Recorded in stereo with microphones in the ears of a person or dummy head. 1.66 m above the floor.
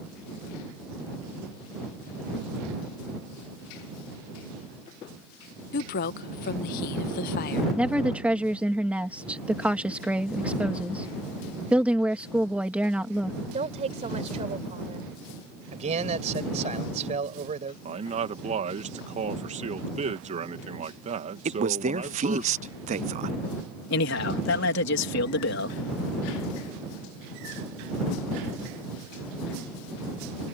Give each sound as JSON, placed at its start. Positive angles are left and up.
{"t": 5.7, "sound": "a woman speaking", "side_deg": 55}
{"t": 7.8, "sound": "a woman speaking", "side_deg": -15}
{"t": 13.5, "sound": "a woman speaking", "side_deg": -45}
{"t": 15.7, "sound": "a man speaking", "side_deg": -45}
{"t": 17.9, "sound": "a man speaking", "side_deg": -30}
{"t": 21.4, "sound": "a woman speaking", "side_deg": -35}
{"t": 23.9, "sound": "a man speaking", "side_deg": 70}